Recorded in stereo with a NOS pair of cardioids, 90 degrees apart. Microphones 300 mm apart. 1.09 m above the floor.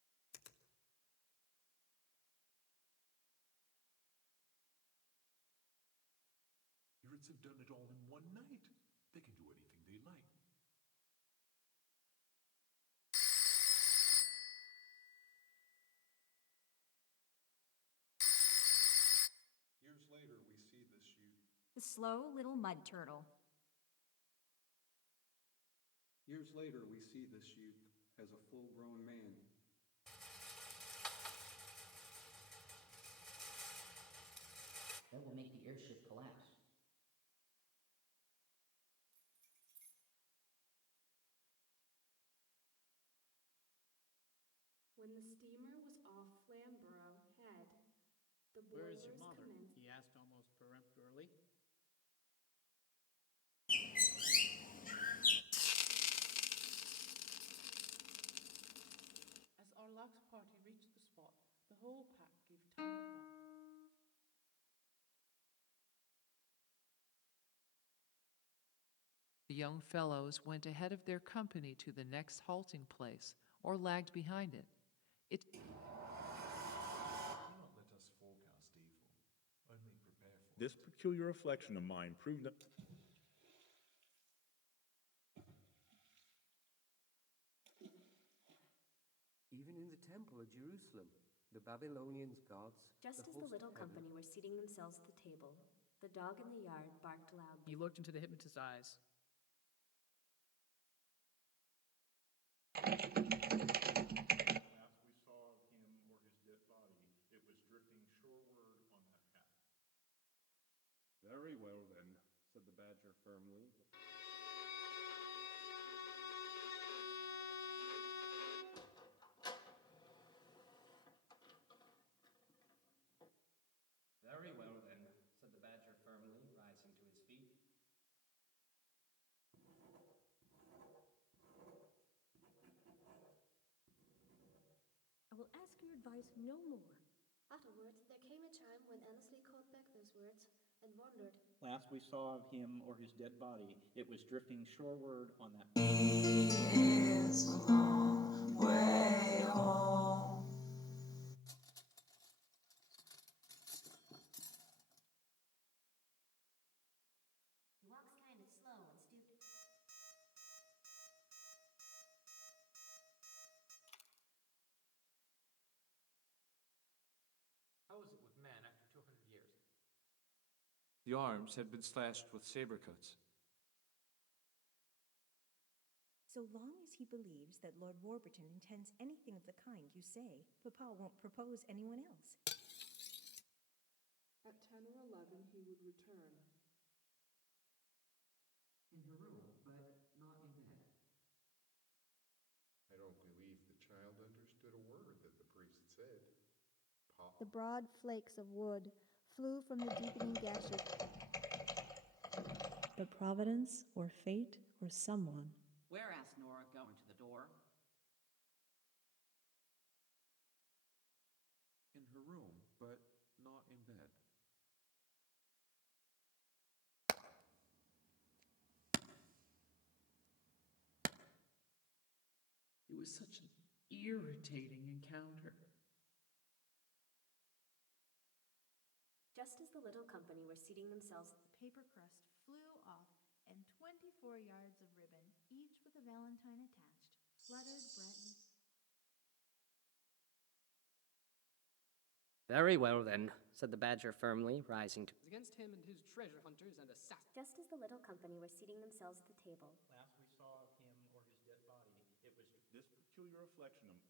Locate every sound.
0.3 s a finger snap: 60° left, 1.9 m
7.0 s a man speaking: 60° right, 2.5 m
13.1 s a phone ringing: 55° left, 0.6 m
19.8 s a man speaking: 40° right, 4 m
21.8 s a woman speaking: 65° left, 1.0 m
26.3 s a man speaking: 55° left, 2.5 m
30.1 s a rattle: straight ahead, 2.5 m
35.1 s a man speaking: 70° right, 4.5 m
39.1 s keys jangling: 65° right, 7 m
45.0 s a woman speaking: 40° right, 4.5 m
48.7 s a man speaking: 45° left, 1.8 m
53.7 s a bird: 25° left, 1.1 m
55.5 s frying: 55° left, 1.0 m
59.6 s a woman speaking: 35° right, 3 m
62.8 s a guitar: 55° left, 2 m
69.5 s a woman speaking: 50° left, 0.6 m
75.5 s a sliding door: 65° right, 7 m
77.5 s a man speaking: 60° right, 4.5 m
80.6 s a man speaking: 40° left, 0.9 m
82.6 s a splash: 70° right, 10 m
89.5 s a man speaking: 10° right, 1.8 m
93.0 s a woman speaking: 65° left, 2.5 m
97.7 s a man speaking: 55° left, 0.9 m
102.8 s typing on a keyboard: 30° right, 0.7 m
104.7 s a man speaking: 60° right, 5.5 m
111.2 s a man speaking: 30° right, 1.3 m
113.9 s a violin: 65° left, 3 m
118.7 s a sliding door: 15° left, 1.8 m
124.2 s a man speaking: 60° right, 5 m
129.5 s writing: 55° right, 6.5 m
135.3 s a woman speaking: 55° left, 1.6 m
137.5 s a woman speaking: 45° right, 3.5 m
141.6 s a man speaking: 20° right, 2.5 m
145.8 s a guitar: 10° left, 1.0 m
151.5 s cutlery clinking: 10° left, 1.6 m
157.8 s a woman speaking: 70° right, 8 m
159.4 s an alarm clock: 70° right, 8 m
163.9 s a dropped coin: 20° left, 1.6 m
167.9 s a man speaking: 65° right, 4 m
171.1 s a man speaking: 65° right, 1.1 m
176.3 s a woman speaking: 25° right, 1.1 m
182.5 s cutlery clinking: 35° left, 0.7 m
184.4 s a woman speaking: 25° right, 3.5 m
188.9 s a man speaking: 65° right, 10 m
192.9 s a man speaking: 50° right, 4.5 m
197.4 s a woman speaking: 15° left, 0.5 m
199.8 s typing on a keyboard: 10° left, 2.5 m
203.0 s a woman speaking: 25° right, 0.9 m
205.9 s a woman speaking: 60° right, 2 m
211.9 s a man speaking: 50° right, 1.8 m
217.1 s hammering: 30° right, 0.8 m
222.9 s a woman speaking: 50° left, 1.8 m
229.3 s a woman speaking: 60° right, 3 m
231.4 s a woman speaking: 60° left, 1.6 m
237.4 s a rattle: 55° right, 7 m
242.5 s a man speaking: 50° right, 0.5 m
245.2 s a man speaking: 60° left, 1.3 m
247.3 s a woman speaking: 10° right, 1.9 m
249.9 s a man speaking: 65° right, 5.5 m
252.7 s a man speaking: 70° right, 2.0 m